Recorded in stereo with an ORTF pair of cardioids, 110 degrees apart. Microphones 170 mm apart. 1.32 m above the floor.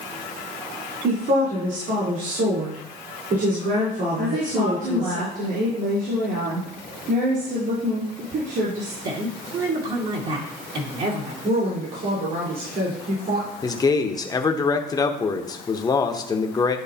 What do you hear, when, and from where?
1.0 s a woman speaking: 65° right, 4.5 m
4.2 s a woman speaking: 60° right, 4 m
9.0 s a woman speaking: 65° right, 2 m
11.4 s a woman speaking: 65° right, 4.5 m
13.6 s a man speaking: 25° left, 1.0 m